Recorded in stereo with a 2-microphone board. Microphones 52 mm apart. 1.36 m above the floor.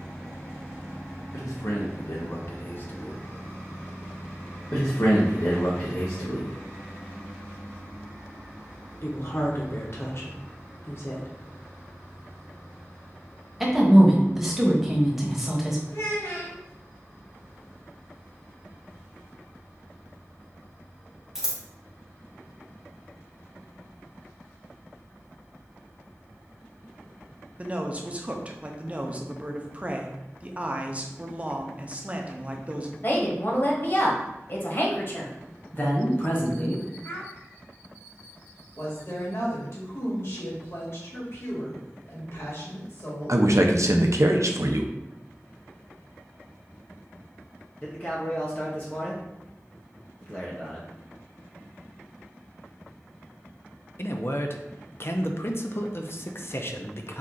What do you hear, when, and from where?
1.3 s a man speaking: 90° left, 1.1 m; by 3.3 s 25° left (ahead or behind), 1.1 m
4.7 s a man speaking: 65° left (ahead or behind), 0.9 m
9.0 s a woman speaking: 50° left (ahead or behind), 0.9 m
13.6 s a woman speaking: 5° right (ahead or behind), 1.1 m
15.9 s a child speaking: 75° left (ahead or behind), 2 m
21.4 s scissors: 10° right (ahead or behind), 0.7 m
27.6 s a man speaking: 25° right (ahead or behind), 0.6 m
33.0 s a woman speaking: 40° left (ahead or behind), 1.0 m
35.7 s a man speaking: 40° left (ahead or behind), 1.6 m
37.0 s a child speaking: 55° left (ahead or behind), 1.5 m
38.8 s a woman speaking: 55° left (ahead or behind), 1.9 m
43.3 s a man speaking: 65° right (ahead or behind), 0.5 m
47.8 s a man speaking: 35° left (ahead or behind), 0.7 m
54.0 s a man speaking: 50° left (ahead or behind), 0.5 m